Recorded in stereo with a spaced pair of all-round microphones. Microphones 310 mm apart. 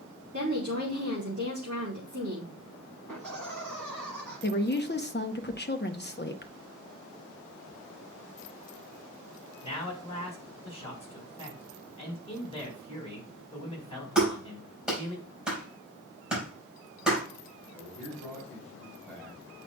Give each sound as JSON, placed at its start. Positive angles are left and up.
{"t": 0.3, "sound": "a woman speaking", "side_deg": -50, "distance_m": 2.5}
{"t": 3.1, "sound": "laughter", "side_deg": -80, "distance_m": 1.5}
{"t": 4.4, "sound": "a woman speaking", "side_deg": 35, "distance_m": 0.8}
{"t": 9.6, "sound": "a man speaking", "side_deg": 20, "distance_m": 4.5}
{"t": 14.2, "sound": "a clap", "side_deg": -5, "distance_m": 5.0}
{"t": 17.7, "sound": "a man speaking", "side_deg": 5, "distance_m": 3.0}